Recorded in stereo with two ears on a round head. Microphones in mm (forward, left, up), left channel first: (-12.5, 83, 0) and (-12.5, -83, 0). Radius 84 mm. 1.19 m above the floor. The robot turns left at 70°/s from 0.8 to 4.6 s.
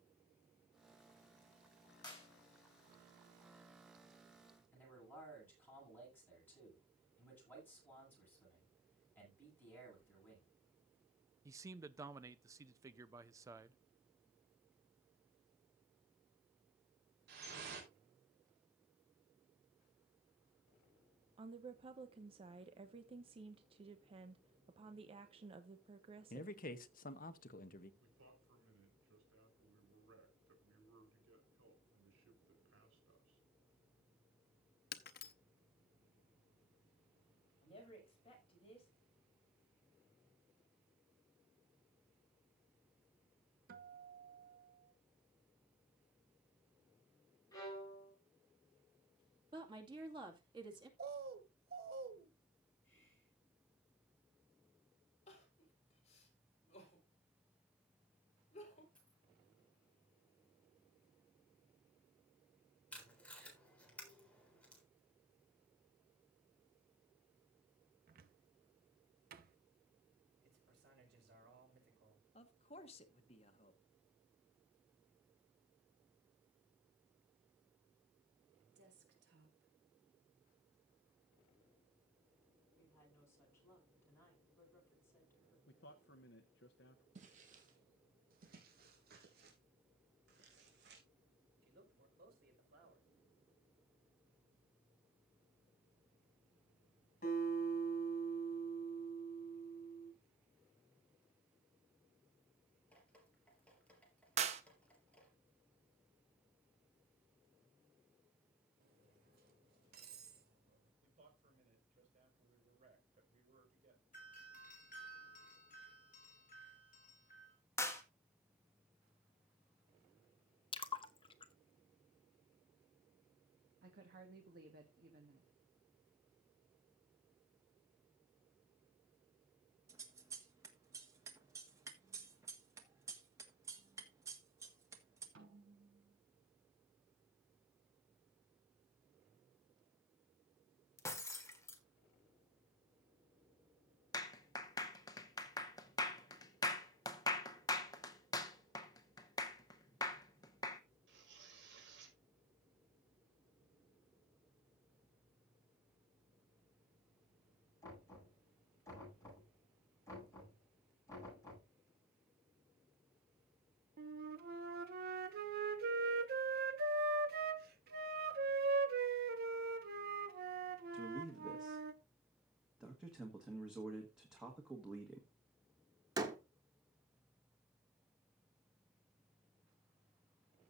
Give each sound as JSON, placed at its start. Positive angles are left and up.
{"t": 2.0, "sound": "a clap", "side_deg": 25, "distance_m": 3.5}
{"t": 4.7, "sound": "a man speaking", "side_deg": 10, "distance_m": 9.5}
{"t": 11.4, "sound": "a man speaking", "side_deg": -15, "distance_m": 0.7}
{"t": 17.3, "sound": "dripping", "side_deg": -55, "distance_m": 4.0}
{"t": 21.4, "sound": "a woman speaking", "side_deg": -30, "distance_m": 0.8}
{"t": 26.3, "sound": "a man speaking", "side_deg": 50, "distance_m": 0.9}
{"t": 28.0, "sound": "a man speaking", "side_deg": -85, "distance_m": 4.5}
{"t": 34.9, "sound": "breaking glass", "side_deg": 55, "distance_m": 0.8}
{"t": 37.6, "sound": "a woman speaking", "side_deg": 35, "distance_m": 6.0}
{"t": 43.7, "sound": "a guitar", "side_deg": -55, "distance_m": 1.1}
{"t": 47.5, "sound": "a violin", "side_deg": 20, "distance_m": 6.5}
{"t": 49.5, "sound": "a woman speaking", "side_deg": -25, "distance_m": 2.0}
{"t": 51.0, "sound": "a bird", "side_deg": -50, "distance_m": 1.4}
{"t": 52.8, "sound": "whispering", "side_deg": 10, "distance_m": 9.5}
{"t": 55.3, "sound": "crying", "side_deg": 40, "distance_m": 4.5}
{"t": 59.0, "sound": "a dropped coin", "side_deg": 5, "distance_m": 9.0}
{"t": 62.9, "sound": "tape being pulled", "side_deg": 10, "distance_m": 4.0}
{"t": 68.1, "sound": "a cupboard door", "side_deg": -50, "distance_m": 0.9}
{"t": 70.4, "sound": "a man speaking", "side_deg": -60, "distance_m": 5.5}
{"t": 72.3, "sound": "a man speaking", "side_deg": 30, "distance_m": 1.0}
{"t": 78.8, "sound": "a woman speaking", "side_deg": -60, "distance_m": 5.0}
{"t": 82.8, "sound": "a woman speaking", "side_deg": 15, "distance_m": 9.0}
{"t": 85.7, "sound": "a man speaking", "side_deg": 65, "distance_m": 0.8}
{"t": 87.2, "sound": "footsteps", "side_deg": -40, "distance_m": 3.0}
{"t": 91.6, "sound": "a man speaking", "side_deg": -55, "distance_m": 5.5}
{"t": 97.2, "sound": "a guitar", "side_deg": 45, "distance_m": 7.0}
{"t": 102.9, "sound": "dripping", "side_deg": 10, "distance_m": 3.5}
{"t": 104.4, "sound": "a clap", "side_deg": -35, "distance_m": 1.0}
{"t": 108.8, "sound": "cutlery clinking", "side_deg": -55, "distance_m": 3.5}
{"t": 111.0, "sound": "a man speaking", "side_deg": -45, "distance_m": 5.0}
{"t": 114.1, "sound": "a doorbell", "side_deg": 45, "distance_m": 5.0}
{"t": 117.8, "sound": "a clap", "side_deg": 15, "distance_m": 1.8}
{"t": 120.7, "sound": "a splash", "side_deg": 30, "distance_m": 0.9}
{"t": 123.8, "sound": "a woman speaking", "side_deg": -50, "distance_m": 1.5}
{"t": 129.9, "sound": "scissors", "side_deg": -15, "distance_m": 1.6}
{"t": 135.3, "sound": "a snare drum", "side_deg": -85, "distance_m": 6.5}
{"t": 141.0, "sound": "breaking glass", "side_deg": 15, "distance_m": 1.8}
{"t": 144.1, "sound": "a clap", "side_deg": 20, "distance_m": 0.8}
{"t": 151.1, "sound": "tearing paper", "side_deg": -75, "distance_m": 5.0}
{"t": 157.8, "sound": "knocking", "side_deg": 15, "distance_m": 8.5}
{"t": 164.0, "sound": "a flute", "side_deg": -55, "distance_m": 1.3}
{"t": 170.9, "sound": "a man speaking", "side_deg": -5, "distance_m": 1.4}
{"t": 176.2, "sound": "a door slam", "side_deg": -20, "distance_m": 1.7}